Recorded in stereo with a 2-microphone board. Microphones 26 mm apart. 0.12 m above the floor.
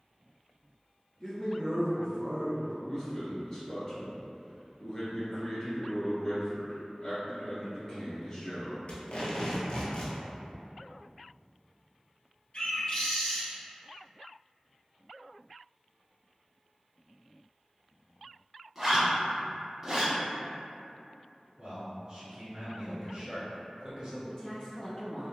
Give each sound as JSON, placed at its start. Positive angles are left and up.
{"t": 1.2, "sound": "a man speaking", "side_deg": 25, "distance_m": 1.4}
{"t": 2.9, "sound": "a man speaking", "side_deg": 30, "distance_m": 2.0}
{"t": 8.9, "sound": "tape being pulled", "side_deg": 60, "distance_m": 0.8}
{"t": 12.5, "sound": "a bird", "side_deg": 55, "distance_m": 1.8}
{"t": 18.8, "sound": "a zipper", "side_deg": -10, "distance_m": 1.8}
{"t": 21.6, "sound": "a man speaking", "side_deg": -45, "distance_m": 1.7}
{"t": 24.3, "sound": "a woman speaking", "side_deg": 20, "distance_m": 1.7}